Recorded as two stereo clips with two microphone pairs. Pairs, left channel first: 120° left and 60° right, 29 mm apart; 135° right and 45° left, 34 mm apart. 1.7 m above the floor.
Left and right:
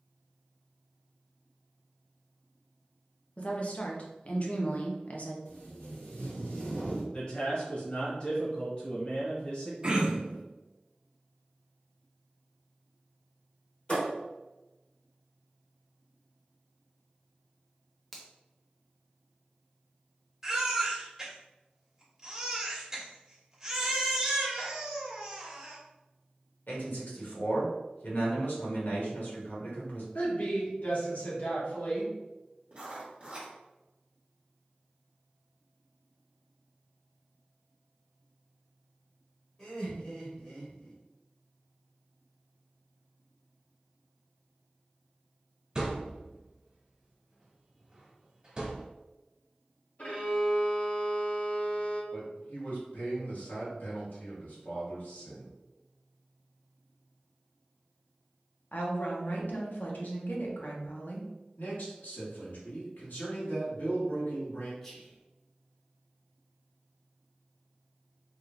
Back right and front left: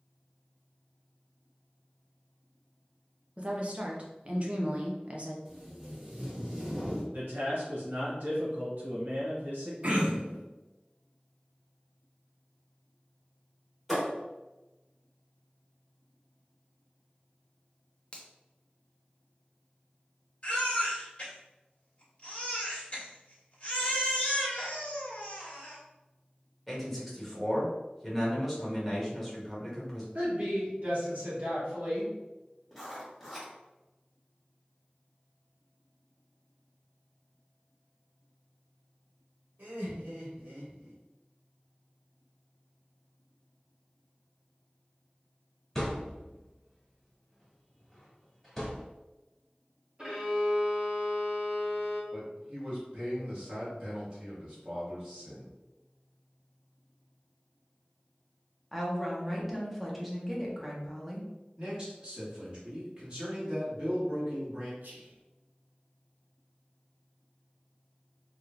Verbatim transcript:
Without a start, and dreamily, as I The task was not difficult to a man of his sig- eighteen sixty-four, unanimous nomination as Republican president. Could be, Destin said doubtfully. But he was paying the sad penalty of his father's sin. I'll run right down to Fletcher's and get it, cried Polly. Next, said Fletchby, concerning that bill-broking branch.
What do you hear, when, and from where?
3.4 s a woman speaking: 85° left, 0.7 m
5.5 s tape being pulled: 125° left, 1.7 m
7.1 s a man speaking: 60° left, 1.4 m
9.8 s throat clearing: 5° right, 0.7 m
13.9 s a thud: 130° left, 2.0 m
18.1 s a finger snap: 160° right, 0.7 m
20.4 s a baby crying: 130° right, 1.5 m
26.7 s a man speaking: 130° left, 1.4 m
30.1 s a woman speaking: 85° left, 1.4 m
32.7 s writing: 50° right, 1.4 m
39.6 s laughter: 65° left, 1.3 m
45.8 s a thud: 70° right, 1.6 m
50.0 s a violin: 105° left, 1.8 m
52.1 s a man speaking: 100° left, 1.8 m
58.7 s a woman speaking: 130° left, 0.9 m
61.6 s a man speaking: 105° left, 1.8 m
64.8 s whispering: 40° left, 0.9 m